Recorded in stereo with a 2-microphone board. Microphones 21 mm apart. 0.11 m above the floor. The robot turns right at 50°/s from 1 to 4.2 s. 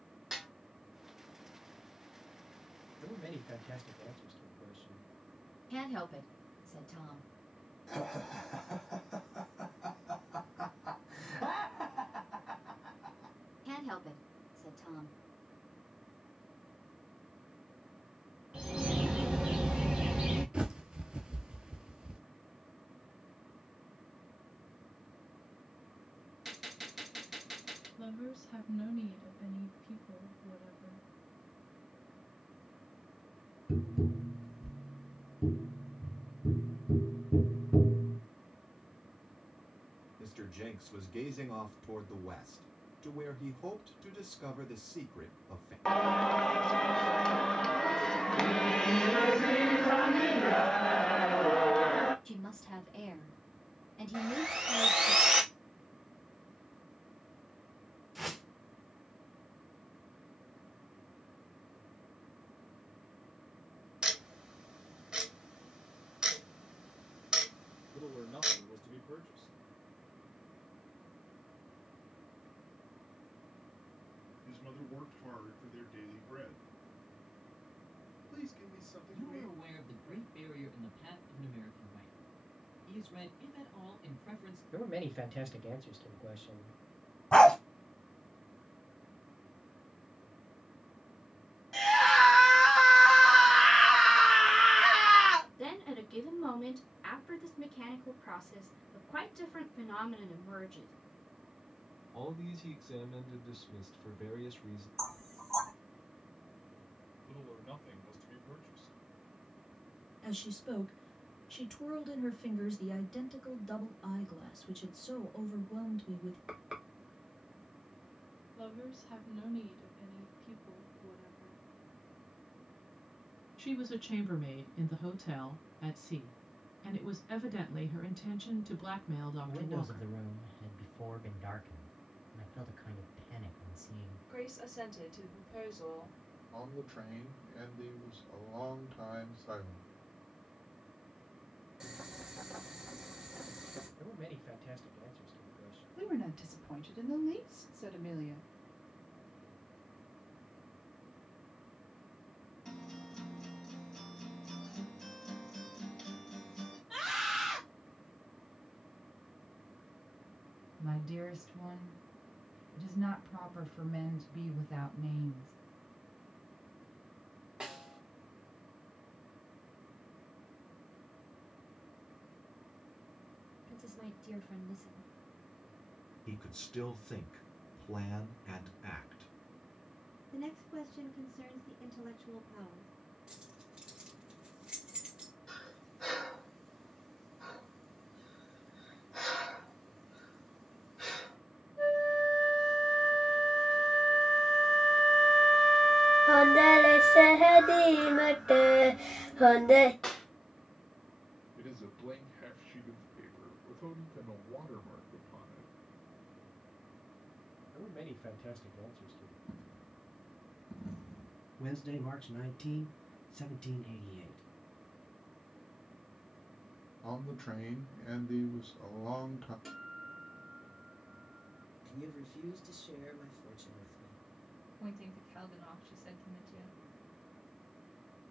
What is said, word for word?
There were many fantastic answers to the question. Can't help it, said Tom. Can't help it, said Tom. Lovers have no need of any people whatever. Mister Jenks was gazing off toward the west, to where he hoped to discover the secret of She must have air, and he moved towards the... Little or nothing was to be purchased. His mother worked hard for their daily bread. Please give me something to eat. You are aware of the Great Barrier in the path of an American way. It is read, if at all, in preference... There were many fantastic answers to the question. Then, at a given moment, after this mechanical process, a quite different phenomenon emerges. All these he examined and dismissed for various reasons. Little or nothing was to be purchased. As she spoke, she twirled in her fingers the identical double eyeglass which had so overwhelmed me with... Lovers have no need of any people whatever. She was a chambermaid in the hotel at sea, and it was evidently her intention to blackmail Doctor Walker. The windows of the room had before been darkened, and I felt a kind of panic on seeing... Grace assented to the proposal. On the train, Andy was a long time silent. There were many fantastic answers to the question. We were not disappointed in the least, said Amelia. My dearest one, it is not proper for men to be without names. Princess, my dear friend, listen. He could still think, plan, and act. The next question concerns the intellectual powers. It is a blank half sheet of paper without even a watermark upon it. There were many fantastic answers to it. Wednesday, March nineteenth, seventeen eighty-eight. On the train, Andy was a long time... And you have refused to share my fortune with me. Pointing to Kalganov, she said to Mitya.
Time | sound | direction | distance
0.3 | a snare drum | 20° right (ahead or behind) | 1.0 m
3.0 | a man speaking | 105° right | 1.2 m
5.7 | a woman speaking | 25° left (ahead or behind) | 1.5 m
7.9 | laughter | 5° left (ahead or behind) | 1.5 m
13.7 | a woman speaking | centre (ahead or behind) | 1.1 m
18.5 | a bird | 55° right (ahead or behind) | 0.9 m
20.5 | a bird | 60° right (ahead or behind) | 0.6 m
26.4 | a gunshot | 15° right (ahead or behind) | 0.9 m
28.0 | a woman speaking | 30° right (ahead or behind) | 1.3 m
33.7 | tapping | 5° right (ahead or behind) | 0.7 m
40.2 | a man speaking | 20° right (ahead or behind) | 2 m
45.9 | singing | 30° left (ahead or behind) | 0.5 m
52.2 | a woman speaking | 25° left (ahead or behind) | 1.7 m
54.1 | sawing | 50° right (ahead or behind) | 1.5 m
58.1 | a whoosh | centre (ahead or behind) | 0.5 m
64.0 | ticking | 45° right (ahead or behind) | 0.7 m
67.9 | a man speaking | 25° right (ahead or behind) | 1.6 m
74.5 | a man speaking | 20° left (ahead or behind) | 1.9 m
79.1 | a man speaking | 5° right (ahead or behind) | 2 m
84.7 | a man speaking | 15° right (ahead or behind) | 1.3 m
87.3 | a dog barking | 45° left (ahead or behind) | 1.1 m
91.7 | a scream | 10° left (ahead or behind) | 1.3 m
95.6 | a woman speaking | 25° left (ahead or behind) | 1.4 m
102.1 | a man speaking | 30° right (ahead or behind) | 2.5 m
105.0 | knocking | 20° left (ahead or behind) | 2 m
107.3 | a man speaking | 20° left (ahead or behind) | 2.5 m
110.2 | a woman speaking | 5° left (ahead or behind) | 2.0 m
116.5 | frying | 35° right (ahead or behind) | 1.1 m
118.5 | a woman speaking | 25° right (ahead or behind) | 1.9 m
123.6 | a woman speaking | centre (ahead or behind) | 1.2 m
129.5 | a man speaking | 30° right (ahead or behind) | 2.5 m
134.3 | a woman speaking | 30° right (ahead or behind) | 2.5 m
136.5 | a man speaking | 30° right (ahead or behind) | 2 m
141.8 | boiling | 35° right (ahead or behind) | 0.9 m
144.0 | a man speaking | 15° right (ahead or behind) | 1.1 m
146.0 | a woman speaking | 25° right (ahead or behind) | 2 m
152.7 | a guitar | 20° left (ahead or behind) | 1.6 m
156.9 | a scream | 25° right (ahead or behind) | 1.2 m
160.8 | a woman speaking | 20° right (ahead or behind) | 1.2 m
167.6 | a snare drum | 45° right (ahead or behind) | 2 m
173.7 | a woman speaking | 25° right (ahead or behind) | 1.4 m
176.3 | a man speaking | 35° left (ahead or behind) | 1.4 m
180.3 | a woman speaking | 20° right (ahead or behind) | 1.5 m
183.3 | keys jangling | 45° right (ahead or behind) | 1.5 m
185.5 | breathing | 15° left (ahead or behind) | 2.5 m
191.8 | a flute | 5° right (ahead or behind) | 1.0 m
196.3 | singing | 30° right (ahead or behind) | 2 m
200.0 | a clap | 25° left (ahead or behind) | 1.5 m
201.6 | a man speaking | 40° right (ahead or behind) | 1.6 m
207.7 | a man speaking | 25° left (ahead or behind) | 1.5 m
209.5 | a dropped coin | 35° right (ahead or behind) | 2.5 m
211.6 | a man speaking | 35° left (ahead or behind) | 1.3 m
217.0 | a man speaking | 25° left (ahead or behind) | 1.2 m
219.7 | a guitar | centre (ahead or behind) | 1.3 m
221.8 | a man speaking | 20° right (ahead or behind) | 2 m
224.8 | a woman speaking | 30° right (ahead or behind) | 3 m